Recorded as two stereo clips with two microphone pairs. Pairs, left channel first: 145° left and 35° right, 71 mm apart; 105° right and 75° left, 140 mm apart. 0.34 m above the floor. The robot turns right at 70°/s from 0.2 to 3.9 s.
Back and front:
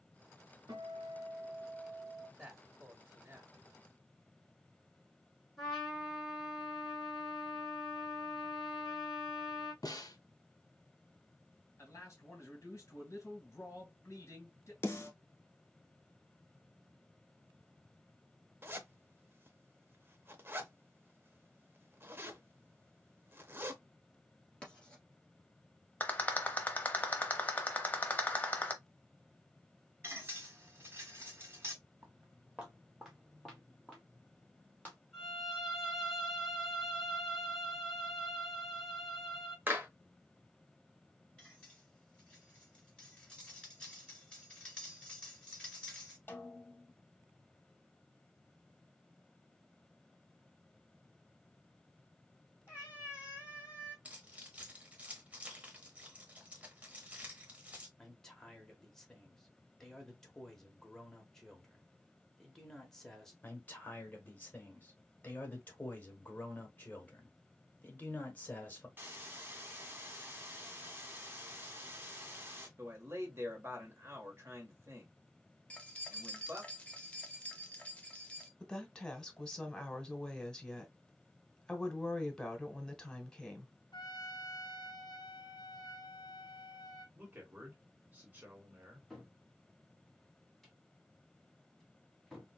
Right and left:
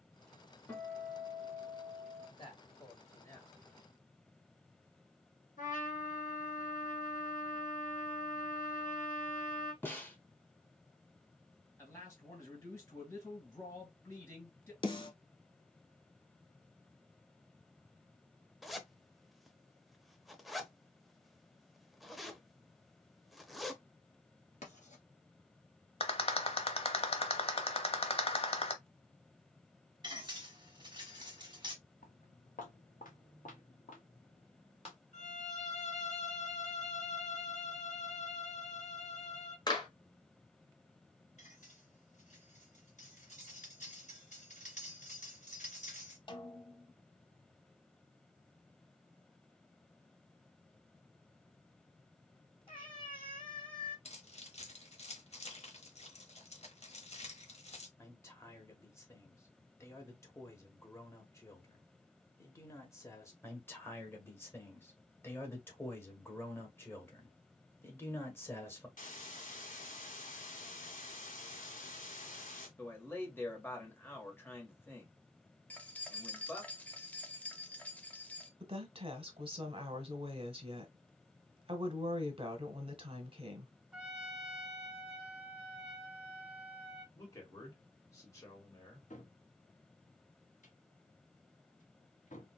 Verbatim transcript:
That according to now. At last one is reduced to a little raw bleeding. I'm tired of these things. They are the toys of grown-up children. They do not satisfy. I'm tired of these things. They are the toys of grown-up children. They do not satisfy. So I laid there about an hour trying to think. And when Buck... But that task was some hours away as yet. I would worry about it when the time came. Look, Edward, said Charlemagne.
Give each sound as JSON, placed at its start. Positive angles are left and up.
{"t": 0.7, "sound": "a guitar", "azimuth_deg": -35, "distance_m": 1.5}
{"t": 2.4, "sound": "a man speaking", "azimuth_deg": -110, "distance_m": 1.5}
{"t": 5.6, "sound": "a trumpet", "azimuth_deg": -125, "distance_m": 2.5}
{"t": 9.8, "sound": "a snare drum", "azimuth_deg": 180, "distance_m": 1.1}
{"t": 11.8, "sound": "a man speaking", "azimuth_deg": -170, "distance_m": 2.5}
{"t": 14.8, "sound": "a snare drum", "azimuth_deg": -160, "distance_m": 1.0}
{"t": 18.6, "sound": "a zipper", "azimuth_deg": -15, "distance_m": 0.7}
{"t": 24.6, "sound": "writing", "azimuth_deg": -135, "distance_m": 1.5}
{"t": 26.0, "sound": "a rattle", "azimuth_deg": -145, "distance_m": 0.7}
{"t": 30.0, "sound": "cutlery clinking", "azimuth_deg": 20, "distance_m": 1.2}
{"t": 32.0, "sound": "footsteps", "azimuth_deg": -100, "distance_m": 1.5}
{"t": 35.1, "sound": "a violin", "azimuth_deg": -125, "distance_m": 2.5}
{"t": 39.7, "sound": "a clap", "azimuth_deg": -75, "distance_m": 1.1}
{"t": 41.4, "sound": "cutlery clinking", "azimuth_deg": -135, "distance_m": 2.5}
{"t": 46.3, "sound": "a snare drum", "azimuth_deg": -155, "distance_m": 0.9}
{"t": 52.7, "sound": "a cat meowing", "azimuth_deg": -160, "distance_m": 2.5}
{"t": 54.0, "sound": "keys jangling", "azimuth_deg": -95, "distance_m": 1.1}
{"t": 58.0, "sound": "a man speaking", "azimuth_deg": -135, "distance_m": 0.9}
{"t": 63.4, "sound": "a man speaking", "azimuth_deg": -165, "distance_m": 1.2}
{"t": 69.0, "sound": "a hiss", "azimuth_deg": -95, "distance_m": 1.1}
{"t": 72.8, "sound": "a man speaking", "azimuth_deg": -45, "distance_m": 1.3}
{"t": 75.7, "sound": "keys jangling", "azimuth_deg": -165, "distance_m": 0.6}
{"t": 78.6, "sound": "a woman speaking", "azimuth_deg": 70, "distance_m": 1.0}
{"t": 83.9, "sound": "a trumpet", "azimuth_deg": 160, "distance_m": 0.9}
{"t": 87.2, "sound": "a man speaking", "azimuth_deg": -65, "distance_m": 1.6}
{"t": 89.1, "sound": "a cupboard door", "azimuth_deg": -125, "distance_m": 1.4}